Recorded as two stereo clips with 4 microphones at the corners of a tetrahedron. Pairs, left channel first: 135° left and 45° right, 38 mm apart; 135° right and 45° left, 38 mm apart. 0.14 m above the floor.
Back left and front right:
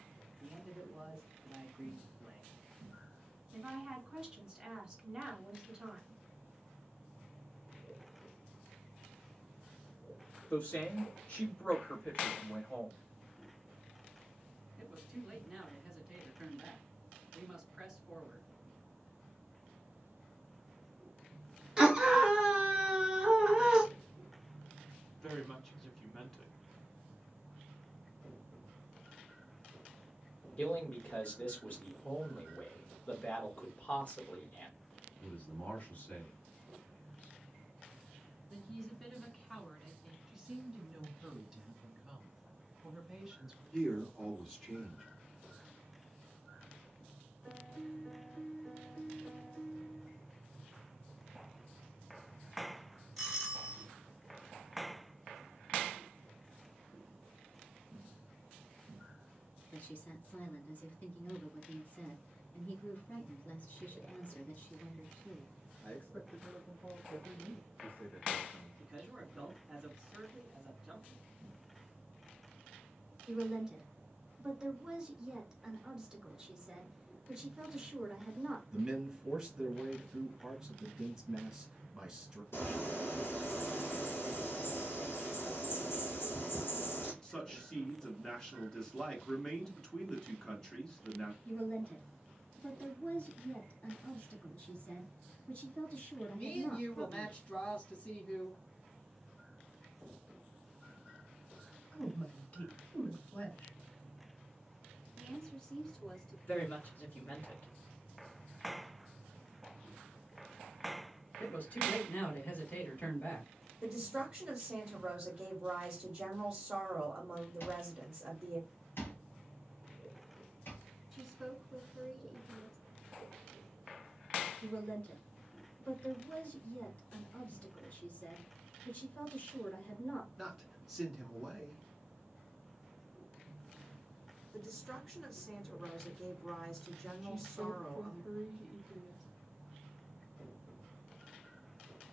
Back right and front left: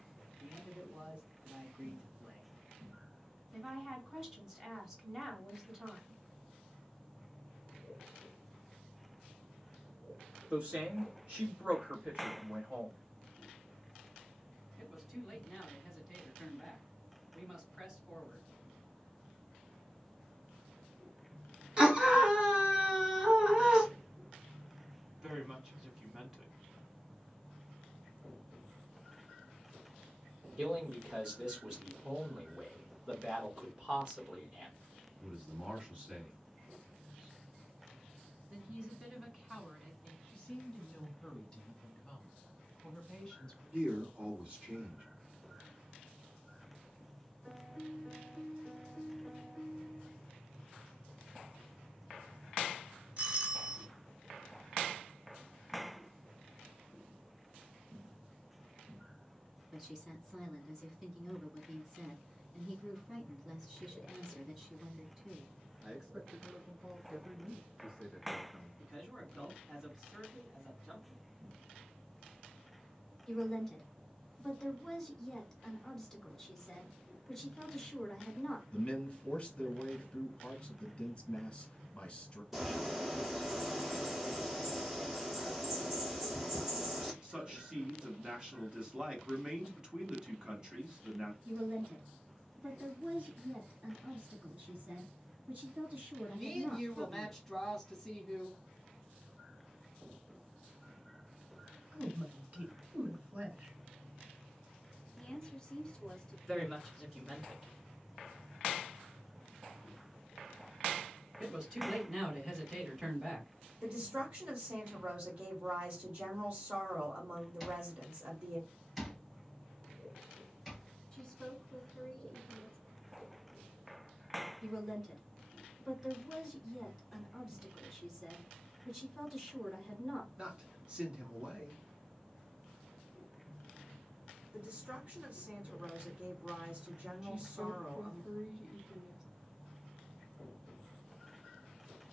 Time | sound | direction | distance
0.4 | a man speaking | 10° left | 1.3 m
3.5 | a woman speaking | 30° right | 1.4 m
10.5 | a man speaking | 85° left | 2.0 m
14.8 | a man speaking | 15° right | 1.7 m
21.8 | a scream | 10° left | 1.5 m
25.2 | a woman speaking | 60° left | 1.0 m
30.6 | a man speaking | 95° left | 1.4 m
35.2 | a man speaking | 95° left | 2.5 m
38.5 | a woman speaking | 60° left | 1.2 m
40.3 | a woman speaking | 90° right | 1.7 m
43.7 | a man speaking | 55° left | 1.7 m
47.4 | a piano | 125° left | 1.5 m
53.2 | a doorbell | 35° left | 2.0 m
59.7 | a woman speaking | 105° left | 2.0 m
65.8 | a man speaking | 110° left | 1.6 m
68.8 | a man speaking | 30° right | 1.6 m
73.3 | a woman speaking | 65° right | 1.1 m
78.7 | a man speaking | 110° right | 1.5 m
82.5 | a bird | 125° left | 1.9 m
87.2 | a man speaking | 75° left | 1.1 m
91.5 | a woman speaking | 90° left | 2.5 m
96.3 | a woman speaking | 140° left | 1.4 m
101.9 | a woman speaking | 85° left | 2.5 m
105.2 | a woman speaking | 170° right | 1.1 m
106.5 | a woman speaking | 120° left | 2.5 m
111.4 | a man speaking | 100° left | 2.5 m
113.8 | a woman speaking | 15° left | 1.5 m
117.6 | an alarm clock | 125° left | 1.4 m
121.1 | a woman speaking | 125° right | 1.6 m
124.6 | a woman speaking | 105° left | 1.4 m
130.4 | a man speaking | 30° left | 1.1 m
134.5 | a woman speaking | 50° left | 1.5 m
137.2 | a woman speaking | straight ahead | 1.1 m